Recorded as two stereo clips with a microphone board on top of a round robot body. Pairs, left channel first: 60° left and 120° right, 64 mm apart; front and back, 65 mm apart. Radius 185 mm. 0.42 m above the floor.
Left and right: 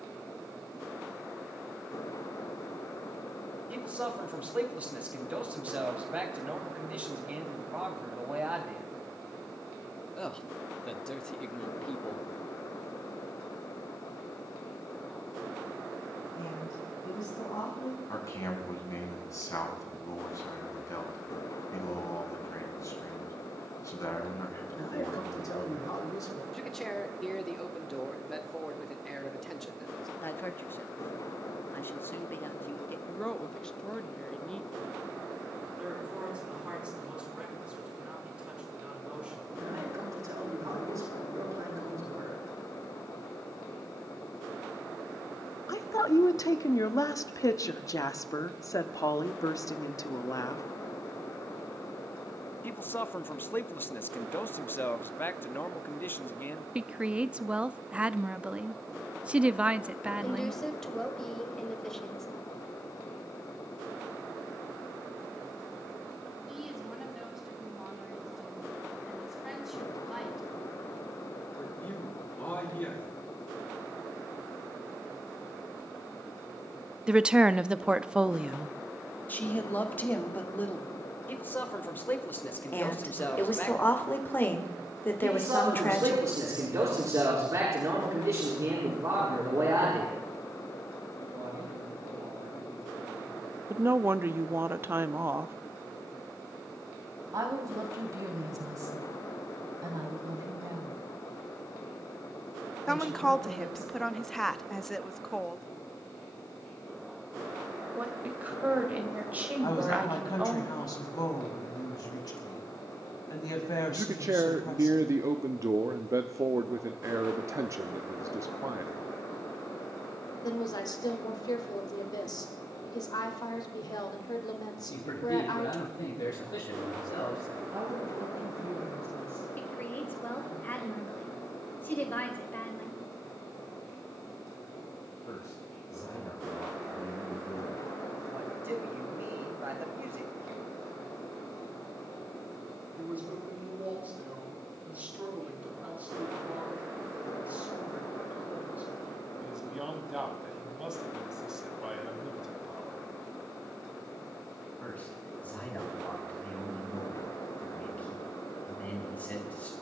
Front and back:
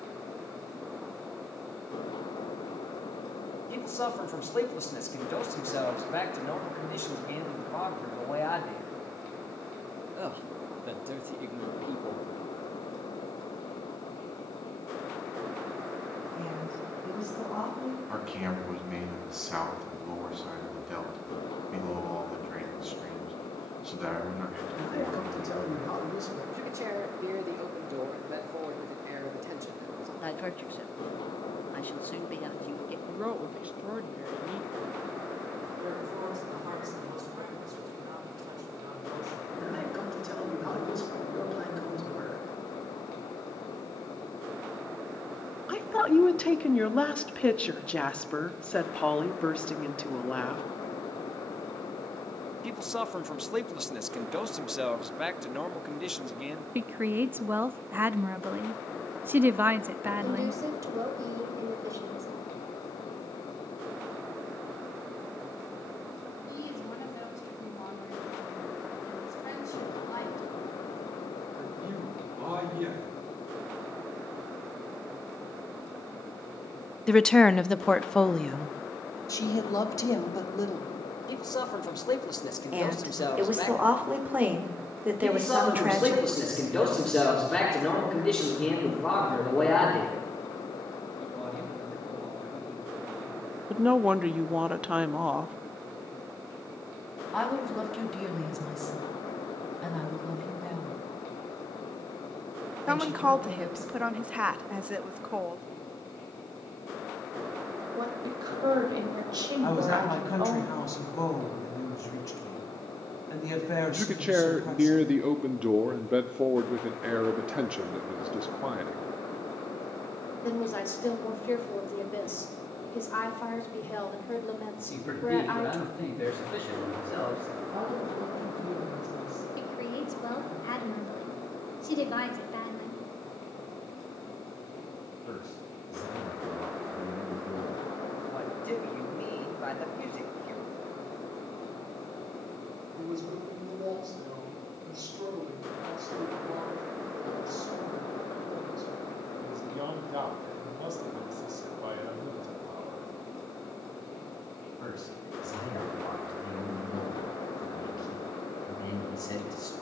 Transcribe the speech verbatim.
People suffering from sleeplessness can dose themselves back to normal conditions again through vodka the way I did. Ugh, the dirty, ignorant people. And it was so awful. Our camp was made in the south and lower side of the delta, below all the draining streams, so that I would not have to. I have come to tell you how useful. Took a chair near the open door and bent forward with an air of attention. Now guard yourself. I shall soon be at you again. You wrote with extraordinary neatness. There are forms in the hearts of the most reckless which cannot be touched without emotion. And I have come to tell you how useful your plan comes to work. I thought you had taken your last picture, Jasper, said Polly, bursting into a laugh. People suffering from sleeplessness can dose themselves back to normal conditions again. She creates wealth admirably. She divides it badly. Conducive to well-being and efficiency. He is one of those conglomerates, and his friends should delight. But you are yet. The return of the portfolio. She had loved him but little. People suffering from sleeplessness can and dose themselves it was back. So awfully plain that there was some tragedy. Sleeplessness can dose themselves back to normal conditions again with vodka the way I did. But no wonder you want a time off. I would have loved you dearly as my son, and I would love you now. Someone called to him to put on his hat as it was cold. What occurred in your chamber? I was at my country house of Bow when news reached me, and the affair. He took a chair so near the open door and bent forward with an air of attention that was disquieting. Then was I still more fearful of the abyss. His eye fires beheld and heard laments. Where I don't think they're sufficient in themselves. It creates wealth admirably. She divides it badly. First, what do you mean by the music? He was moving the waltz now and struggling to pass through the bar with sword and it is beyond doubt that he must have been assisted by an omnipotent power. First, Zidon walked the only woman who could be a king, and then he said to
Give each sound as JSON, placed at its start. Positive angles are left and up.
{"t": 3.7, "sound": "a man speaking", "azimuth_deg": -50, "distance_m": 3.0}
{"t": 10.2, "sound": "a man speaking", "azimuth_deg": 135, "distance_m": 1.3}
{"t": 16.4, "sound": "a woman speaking", "azimuth_deg": 80, "distance_m": 5.5}
{"t": 18.1, "sound": "a man speaking", "azimuth_deg": 100, "distance_m": 5.0}
{"t": 24.8, "sound": "a man speaking", "azimuth_deg": 30, "distance_m": 2.5}
{"t": 26.5, "sound": "a man speaking", "azimuth_deg": 145, "distance_m": 1.8}
{"t": 30.2, "sound": "a man speaking", "azimuth_deg": 40, "distance_m": 1.3}
{"t": 33.1, "sound": "a woman speaking", "azimuth_deg": 130, "distance_m": 1.0}
{"t": 35.8, "sound": "a man speaking", "azimuth_deg": 165, "distance_m": 8.5}
{"t": 39.6, "sound": "a man speaking", "azimuth_deg": -85, "distance_m": 8.0}
{"t": 45.7, "sound": "a woman speaking", "azimuth_deg": 70, "distance_m": 1.3}
{"t": 52.6, "sound": "a man speaking", "azimuth_deg": 100, "distance_m": 0.8}
{"t": 56.8, "sound": "a woman speaking", "azimuth_deg": -175, "distance_m": 0.8}
{"t": 60.2, "sound": "a woman speaking", "azimuth_deg": 145, "distance_m": 2.5}
{"t": 66.5, "sound": "a woman speaking", "azimuth_deg": -35, "distance_m": 4.5}
{"t": 71.6, "sound": "a man speaking", "azimuth_deg": 120, "distance_m": 8.5}
{"t": 77.1, "sound": "a woman speaking", "azimuth_deg": -65, "distance_m": 0.8}
{"t": 79.3, "sound": "a woman speaking", "azimuth_deg": 0, "distance_m": 2.0}
{"t": 81.3, "sound": "a man speaking", "azimuth_deg": 0, "distance_m": 2.0}
{"t": 82.7, "sound": "a woman speaking", "azimuth_deg": 115, "distance_m": 2.5}
{"t": 85.2, "sound": "a man speaking", "azimuth_deg": -80, "distance_m": 7.5}
{"t": 91.2, "sound": "a man speaking", "azimuth_deg": -95, "distance_m": 8.5}
{"t": 93.7, "sound": "a woman speaking", "azimuth_deg": -120, "distance_m": 0.9}
{"t": 97.3, "sound": "a woman speaking", "azimuth_deg": -85, "distance_m": 4.0}
{"t": 102.9, "sound": "a woman speaking", "azimuth_deg": 140, "distance_m": 0.8}
{"t": 108.0, "sound": "a woman speaking", "azimuth_deg": 175, "distance_m": 2.5}
{"t": 109.6, "sound": "a woman speaking", "azimuth_deg": 35, "distance_m": 4.5}
{"t": 114.0, "sound": "a man speaking", "azimuth_deg": -110, "distance_m": 1.1}
{"t": 120.4, "sound": "a woman speaking", "azimuth_deg": 55, "distance_m": 2.5}
{"t": 124.8, "sound": "a man speaking", "azimuth_deg": 65, "distance_m": 8.0}
{"t": 127.7, "sound": "a woman speaking", "azimuth_deg": -170, "distance_m": 10.0}
{"t": 129.6, "sound": "a woman speaking", "azimuth_deg": 0, "distance_m": 3.0}
{"t": 135.2, "sound": "a man speaking", "azimuth_deg": 20, "distance_m": 5.0}
{"t": 138.3, "sound": "a man speaking", "azimuth_deg": -65, "distance_m": 3.0}
{"t": 142.9, "sound": "a woman speaking", "azimuth_deg": 175, "distance_m": 8.0}
{"t": 149.4, "sound": "a man speaking", "azimuth_deg": 160, "distance_m": 4.0}
{"t": 154.8, "sound": "a man speaking", "azimuth_deg": -5, "distance_m": 6.0}